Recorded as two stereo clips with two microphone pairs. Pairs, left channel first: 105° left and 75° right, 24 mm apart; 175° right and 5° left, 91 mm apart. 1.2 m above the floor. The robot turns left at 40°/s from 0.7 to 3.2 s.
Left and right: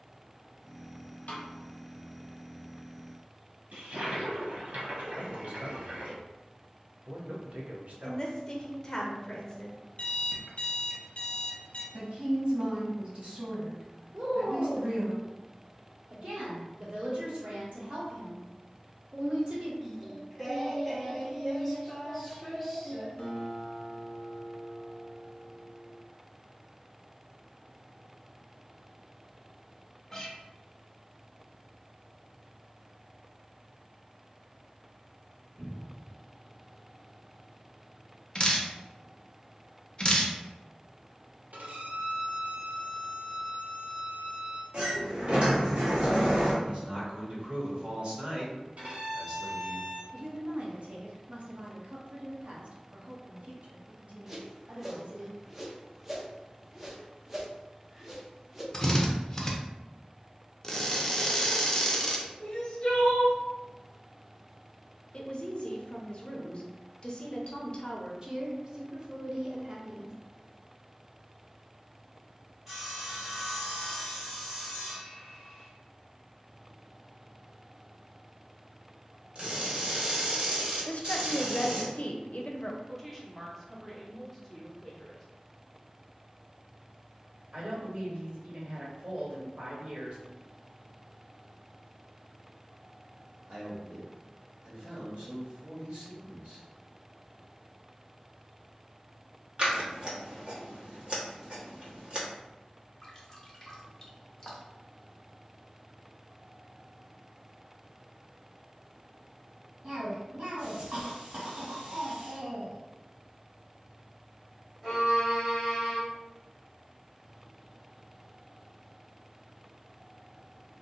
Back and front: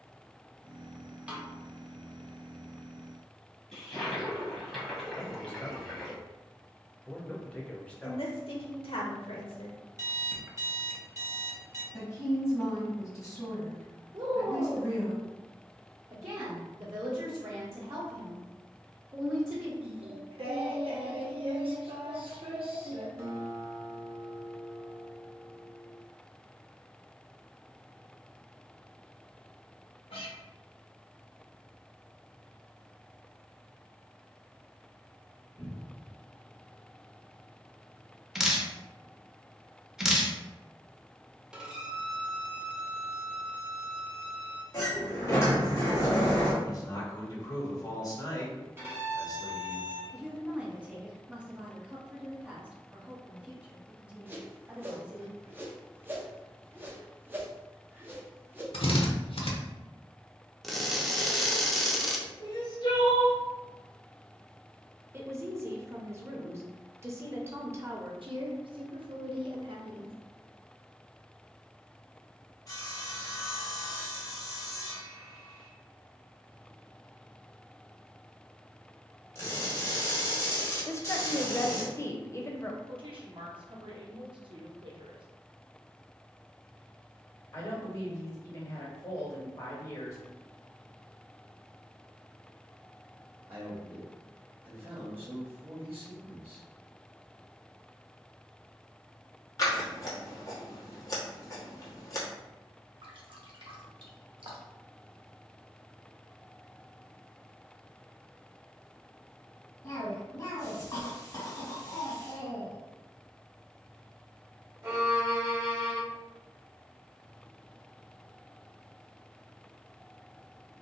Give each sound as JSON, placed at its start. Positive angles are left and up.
{"t": 1.3, "sound": "a snare drum", "azimuth_deg": 80, "distance_m": 0.8}
{"t": 3.7, "sound": "a toilet flushing", "azimuth_deg": -90, "distance_m": 1.2}
{"t": 5.2, "sound": "a man speaking", "azimuth_deg": -100, "distance_m": 0.8}
{"t": 8.0, "sound": "a woman speaking", "azimuth_deg": 170, "distance_m": 0.7}
{"t": 10.0, "sound": "an alarm clock", "azimuth_deg": 60, "distance_m": 0.8}
{"t": 11.9, "sound": "a woman speaking", "azimuth_deg": -125, "distance_m": 1.7}
{"t": 14.1, "sound": "a woman speaking", "azimuth_deg": -40, "distance_m": 1.1}
{"t": 19.8, "sound": "singing", "azimuth_deg": 5, "distance_m": 0.6}
{"t": 23.2, "sound": "a guitar", "azimuth_deg": 60, "distance_m": 0.7}
{"t": 30.1, "sound": "a guitar", "azimuth_deg": 170, "distance_m": 0.7}
{"t": 35.6, "sound": "a cupboard door", "azimuth_deg": -135, "distance_m": 1.1}
{"t": 38.4, "sound": "dripping", "azimuth_deg": 85, "distance_m": 0.6}
{"t": 41.5, "sound": "a violin", "azimuth_deg": -75, "distance_m": 0.6}
{"t": 44.7, "sound": "a sliding door", "azimuth_deg": -120, "distance_m": 1.1}
{"t": 46.6, "sound": "a man speaking", "azimuth_deg": -125, "distance_m": 1.4}
{"t": 48.8, "sound": "a violin", "azimuth_deg": -55, "distance_m": 1.0}
{"t": 50.1, "sound": "a woman speaking", "azimuth_deg": -70, "distance_m": 0.9}
{"t": 54.3, "sound": "a whoosh", "azimuth_deg": -15, "distance_m": 0.6}
{"t": 58.7, "sound": "a drill", "azimuth_deg": 170, "distance_m": 0.6}
{"t": 60.6, "sound": "crushing", "azimuth_deg": 90, "distance_m": 0.6}
{"t": 62.4, "sound": "crying", "azimuth_deg": 155, "distance_m": 0.7}
{"t": 65.1, "sound": "a woman speaking", "azimuth_deg": 60, "distance_m": 0.6}
{"t": 68.2, "sound": "a woman speaking", "azimuth_deg": -15, "distance_m": 0.8}
{"t": 72.7, "sound": "sawing", "azimuth_deg": -145, "distance_m": 1.2}
{"t": 79.3, "sound": "crushing", "azimuth_deg": -120, "distance_m": 1.6}
{"t": 80.9, "sound": "a woman speaking", "azimuth_deg": 125, "distance_m": 0.6}
{"t": 82.8, "sound": "a woman speaking", "azimuth_deg": 10, "distance_m": 0.8}
{"t": 87.5, "sound": "a woman speaking", "azimuth_deg": -125, "distance_m": 1.5}
{"t": 93.5, "sound": "a man speaking", "azimuth_deg": -55, "distance_m": 1.2}
{"t": 99.6, "sound": "scissors", "azimuth_deg": -125, "distance_m": 1.1}
{"t": 103.0, "sound": "dripping", "azimuth_deg": 30, "distance_m": 0.8}
{"t": 109.8, "sound": "a cough", "azimuth_deg": -125, "distance_m": 1.8}
{"t": 114.8, "sound": "a violin", "azimuth_deg": -15, "distance_m": 1.1}